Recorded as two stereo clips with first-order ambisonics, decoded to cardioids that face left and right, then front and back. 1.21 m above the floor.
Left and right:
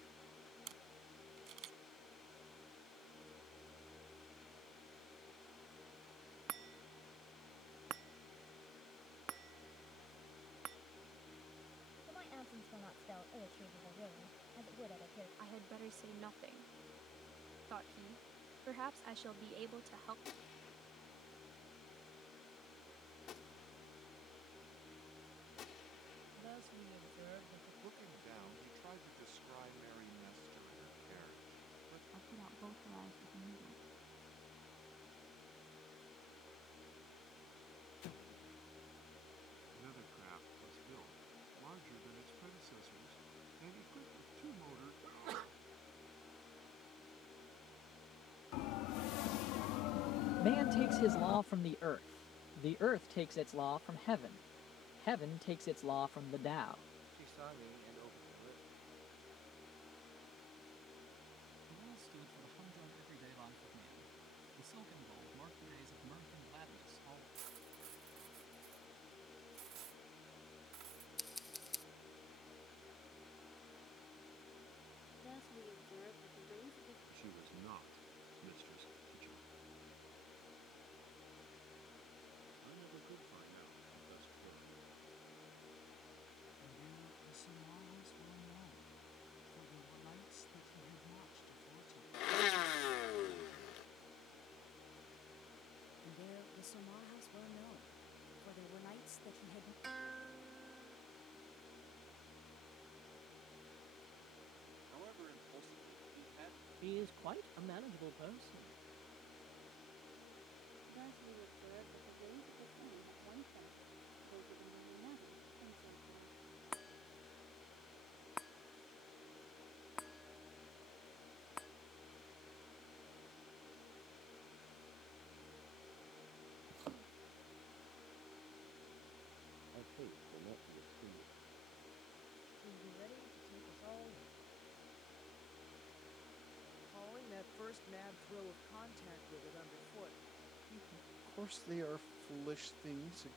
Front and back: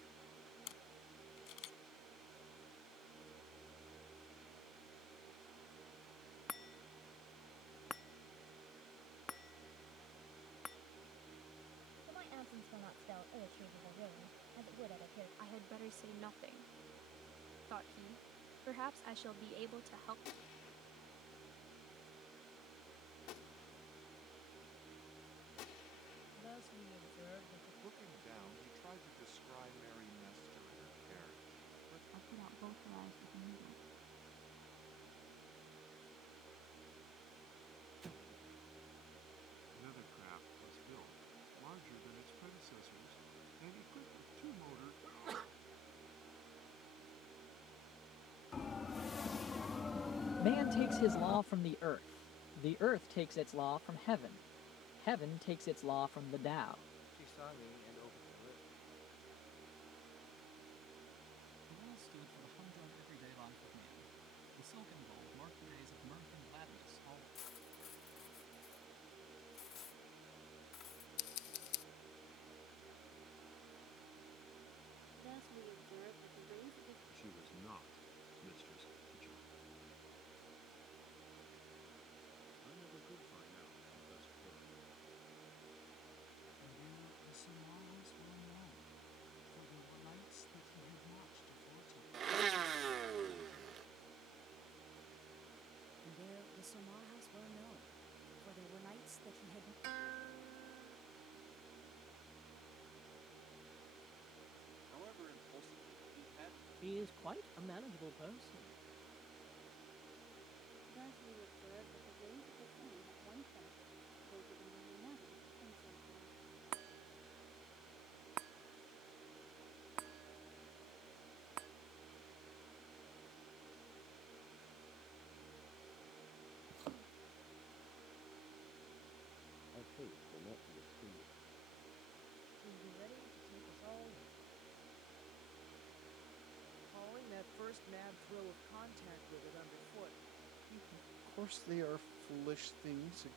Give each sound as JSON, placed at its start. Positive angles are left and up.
{"t": 0.7, "sound": "a camera shutter", "azimuth_deg": -40}
{"t": 6.5, "sound": "a chime", "azimuth_deg": -70}
{"t": 12.1, "sound": "a woman speaking", "azimuth_deg": 180}
{"t": 15.4, "sound": "a woman speaking", "azimuth_deg": -145}
{"t": 20.2, "sound": "a gunshot", "azimuth_deg": 35}
{"t": 26.4, "sound": "a woman speaking", "azimuth_deg": -70}
{"t": 27.8, "sound": "a man speaking", "azimuth_deg": -120}
{"t": 32.1, "sound": "a woman speaking", "azimuth_deg": -165}
{"t": 38.0, "sound": "an explosion", "azimuth_deg": 110}
{"t": 39.8, "sound": "a man speaking", "azimuth_deg": -150}
{"t": 45.0, "sound": "a sneeze", "azimuth_deg": -125}
{"t": 48.5, "sound": "a siren", "azimuth_deg": 70}
{"t": 50.4, "sound": "a man speaking", "azimuth_deg": 40}
{"t": 57.1, "sound": "a man speaking", "azimuth_deg": -50}
{"t": 61.7, "sound": "a man speaking", "azimuth_deg": -145}
{"t": 67.3, "sound": "cutlery clinking", "azimuth_deg": -55}
{"t": 71.2, "sound": "scissors", "azimuth_deg": 0}
{"t": 75.2, "sound": "a woman speaking", "azimuth_deg": 165}
{"t": 77.1, "sound": "a man speaking", "azimuth_deg": -90}
{"t": 82.6, "sound": "a man speaking", "azimuth_deg": -100}
{"t": 86.6, "sound": "a woman speaking", "azimuth_deg": 40}
{"t": 92.1, "sound": "a blender", "azimuth_deg": 125}
{"t": 96.0, "sound": "a woman speaking", "azimuth_deg": 110}
{"t": 99.8, "sound": "a guitar", "azimuth_deg": -165}
{"t": 104.9, "sound": "a man speaking", "azimuth_deg": -130}
{"t": 106.8, "sound": "a man speaking", "azimuth_deg": -100}
{"t": 110.9, "sound": "a woman speaking", "azimuth_deg": -105}
{"t": 116.7, "sound": "a chime", "azimuth_deg": 170}
{"t": 126.7, "sound": "a thud", "azimuth_deg": -145}
{"t": 129.7, "sound": "a man speaking", "azimuth_deg": -80}
{"t": 132.6, "sound": "a woman speaking", "azimuth_deg": 140}
{"t": 136.9, "sound": "a woman speaking", "azimuth_deg": 170}
{"t": 140.9, "sound": "a man speaking", "azimuth_deg": -170}